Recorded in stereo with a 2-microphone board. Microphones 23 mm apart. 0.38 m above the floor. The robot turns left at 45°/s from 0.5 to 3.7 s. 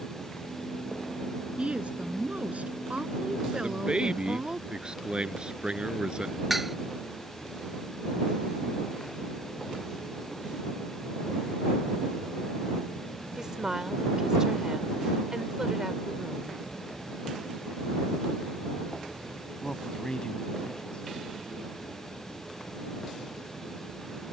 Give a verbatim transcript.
He is the most awful fellow The baby! in all... exclaimed Springer resentfully. He smiled and kissed her hand, and flitted out of the room. Wolf was raging with rage.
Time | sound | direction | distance
1.6 | a woman speaking | 45° right | ?
3.6 | a man speaking | 50° right (ahead or behind) | ?
6.5 | dishes clattering | 15° right (ahead or behind) | ?
13.4 | a woman speaking | 30° right (ahead or behind) | ?
19.6 | a man speaking | 35° left (ahead or behind) | ?